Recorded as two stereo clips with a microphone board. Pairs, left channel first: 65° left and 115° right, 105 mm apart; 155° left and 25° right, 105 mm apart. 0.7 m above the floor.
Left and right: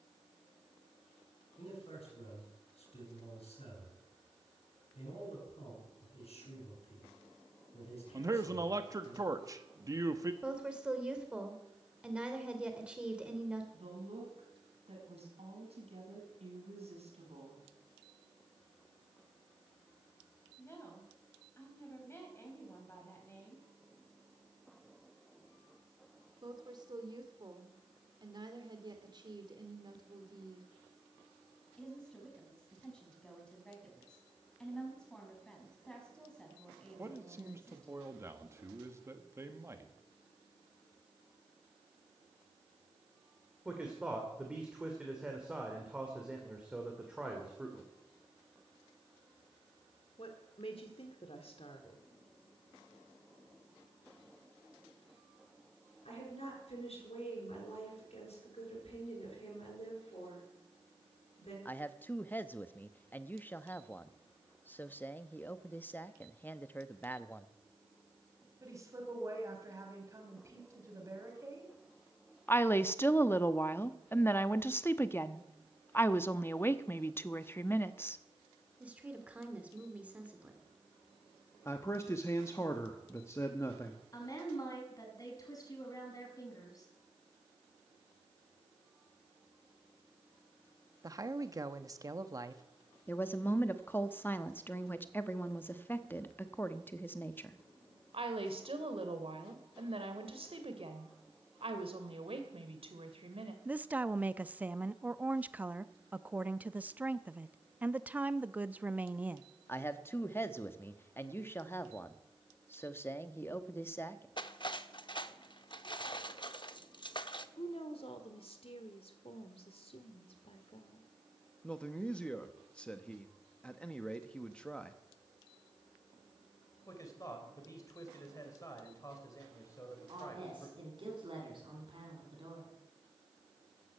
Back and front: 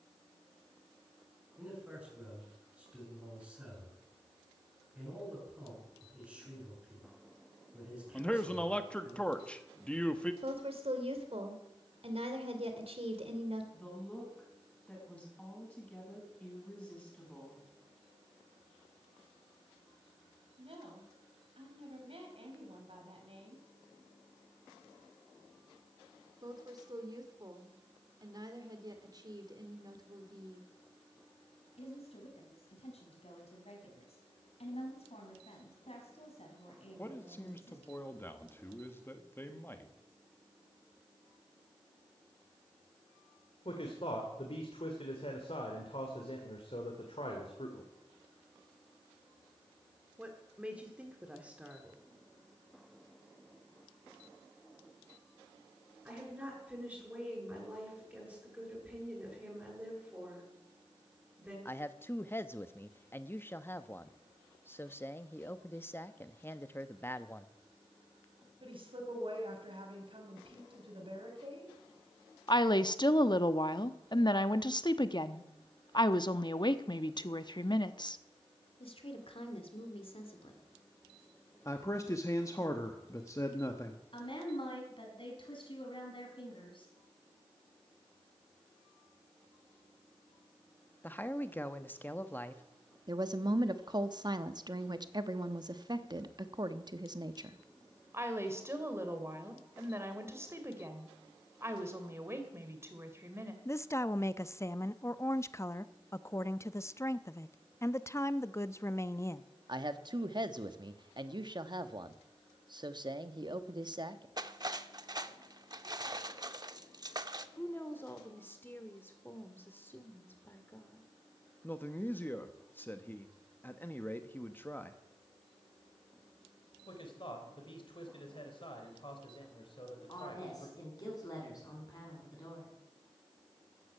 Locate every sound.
1.6 s a man speaking: 55° left, 8.5 m
8.1 s a man speaking: 135° right, 1.2 m
10.4 s a woman speaking: 35° right, 2.5 m
13.7 s a woman speaking: 125° right, 6 m
20.6 s a woman speaking: straight ahead, 5 m
26.4 s a woman speaking: 70° right, 2.5 m
31.8 s a woman speaking: 150° left, 5 m
37.0 s a man speaking: 155° right, 1.3 m
43.6 s a man speaking: 165° left, 2.5 m
50.2 s a woman speaking: 55° left, 1.8 m
56.0 s a woman speaking: 50° left, 8.5 m
61.6 s a man speaking: 120° left, 0.7 m
68.6 s a woman speaking: 50° right, 3.5 m
72.5 s a woman speaking: 130° left, 0.8 m
78.8 s a woman speaking: 170° left, 2 m
81.7 s a man speaking: 115° left, 1.0 m
84.1 s a woman speaking: 120° left, 5 m
91.0 s a man speaking: 145° right, 0.9 m
93.1 s a woman speaking: 5° left, 0.9 m
98.1 s a woman speaking: 90° right, 2.5 m
103.7 s a woman speaking: 175° right, 0.5 m
109.7 s a man speaking: 5° left, 0.9 m
114.4 s cutlery clinking: 25° left, 0.8 m
117.6 s a woman speaking: 90° left, 1.7 m
121.6 s a man speaking: 130° left, 1.0 m
126.9 s a man speaking: 125° left, 3 m
130.1 s a woman speaking: 150° right, 6 m